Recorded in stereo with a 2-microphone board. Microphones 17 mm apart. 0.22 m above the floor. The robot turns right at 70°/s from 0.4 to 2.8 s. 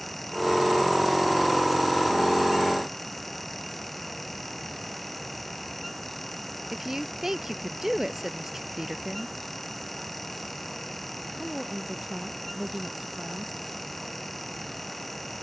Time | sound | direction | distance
6.7 | a woman speaking | 20° right (ahead or behind) | ?
11.4 | a woman speaking | 30° right (ahead or behind) | ?